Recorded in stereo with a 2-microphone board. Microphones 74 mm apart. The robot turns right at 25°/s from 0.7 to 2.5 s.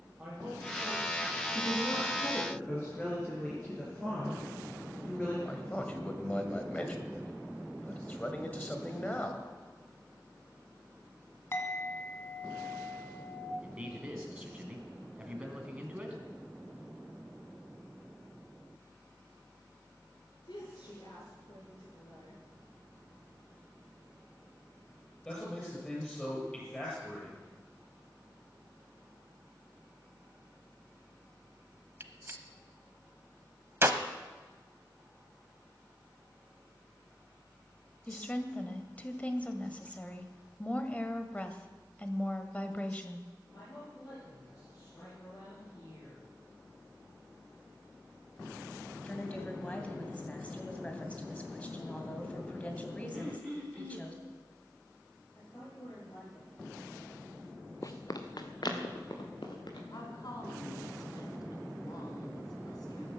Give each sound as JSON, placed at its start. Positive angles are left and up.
{"t": 0.2, "sound": "a man speaking", "side_deg": -5, "distance_m": 10.0}
{"t": 1.6, "sound": "a woman speaking", "side_deg": 40, "distance_m": 4.5}
{"t": 5.5, "sound": "a man speaking", "side_deg": 20, "distance_m": 1.9}
{"t": 11.5, "sound": "a clink", "side_deg": 35, "distance_m": 2.0}
{"t": 13.6, "sound": "a man speaking", "side_deg": -15, "distance_m": 2.5}
{"t": 20.5, "sound": "a woman speaking", "side_deg": 70, "distance_m": 5.0}
{"t": 25.2, "sound": "a man speaking", "side_deg": 15, "distance_m": 7.0}
{"t": 32.0, "sound": "a gunshot", "side_deg": -35, "distance_m": 1.0}
{"t": 38.1, "sound": "a woman speaking", "side_deg": 20, "distance_m": 1.3}
{"t": 43.5, "sound": "a man speaking", "side_deg": 50, "distance_m": 7.5}
{"t": 49.0, "sound": "a woman speaking", "side_deg": 20, "distance_m": 2.5}
{"t": 53.1, "sound": "throat clearing", "side_deg": 0, "distance_m": 3.5}
{"t": 55.4, "sound": "a woman speaking", "side_deg": 55, "distance_m": 8.5}
{"t": 57.8, "sound": "running footsteps", "side_deg": 45, "distance_m": 1.1}
{"t": 59.9, "sound": "a woman speaking", "side_deg": 60, "distance_m": 3.0}